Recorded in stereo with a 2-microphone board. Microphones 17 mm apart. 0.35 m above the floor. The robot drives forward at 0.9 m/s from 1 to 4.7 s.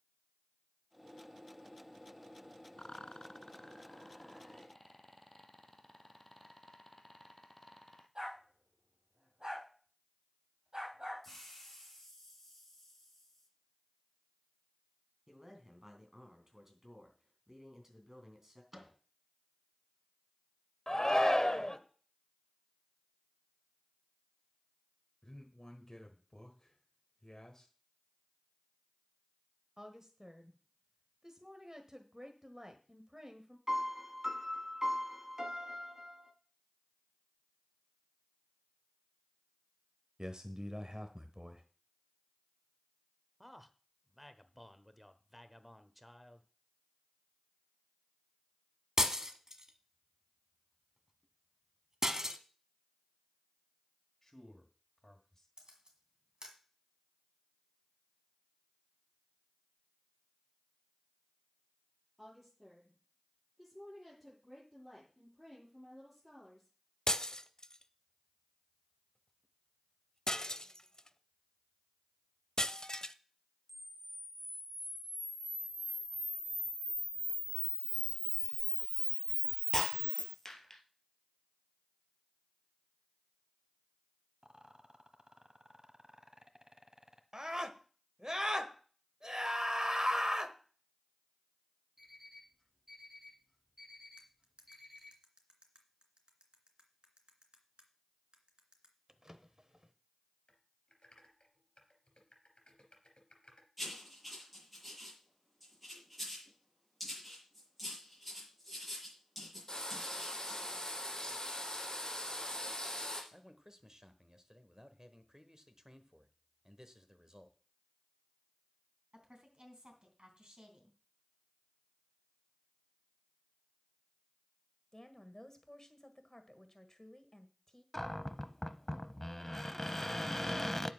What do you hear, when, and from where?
2.8 s a rattle: 75° left (ahead or behind), 0.5 m; by 8.1 s 15° left (ahead or behind), 1.8 m
8.2 s a dog barking: 50° right (ahead or behind), 6 m
11.2 s a hiss: 10° left (ahead or behind), 7 m
15.3 s a man speaking: 25° right (ahead or behind), 3.5 m
18.7 s a microwave: 15° right (ahead or behind), 2.5 m
20.9 s a shout: 40° left (ahead or behind), 1.4 m
25.2 s a man speaking: 30° left (ahead or behind), 1.8 m
29.8 s a woman speaking: 30° right (ahead or behind), 1.2 m
33.7 s a piano: 30° right (ahead or behind), 1.5 m
40.2 s a man speaking: 45° right (ahead or behind), 1.2 m
43.4 s a man speaking: 5° right (ahead or behind), 1.0 m
49.0 s breaking glass: 30° right (ahead or behind), 1.0 m
54.2 s a man speaking: 25° left (ahead or behind), 1.7 m
55.6 s a camera shutter: 50° right (ahead or behind), 2.5 m
62.2 s a woman speaking: centre (ahead or behind), 7.5 m
67.1 s breaking glass: 50° left (ahead or behind), 0.6 m
73.7 s a camera shutter: 5° right (ahead or behind), 0.9 m
79.7 s breaking glass: 25° left (ahead or behind), 2 m
84.4 s a rattle: 50° right (ahead or behind), 1.3 m
87.3 s a scream: 40° right (ahead or behind), 1.1 m
92.0 s an alarm clock: 20° right (ahead or behind), 7 m
94.2 s cutlery clinking: 75° right (ahead or behind), 2.5 m
99.1 s a drawer: 30° right (ahead or behind), 0.9 m
100.5 s typing on a keyboard: 85° left, 3.5 m
103.8 s writing: centre (ahead or behind), 7 m
109.7 s frying: 40° left (ahead or behind), 5 m
113.3 s a man speaking: 35° right (ahead or behind), 1.2 m
119.1 s a woman speaking: 70° right (ahead or behind), 3 m
124.9 s a woman speaking: 35° left (ahead or behind), 1.5 m
127.9 s a cupboard door: 20° left (ahead or behind), 0.6 m